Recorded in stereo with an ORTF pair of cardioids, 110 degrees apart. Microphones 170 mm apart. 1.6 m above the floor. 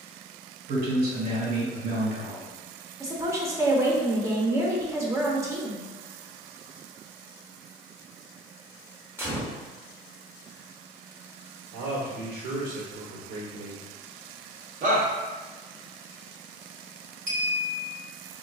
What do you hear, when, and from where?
0.7 s a man speaking: 70° right, 1.8 m
3.0 s a woman speaking: 15° right, 1.0 m
9.2 s a gunshot: 15° right, 1.1 m
11.7 s a man speaking: 60° right, 1.5 m
14.8 s a shout: 50° right, 1.2 m
17.3 s a clink: 60° right, 1.7 m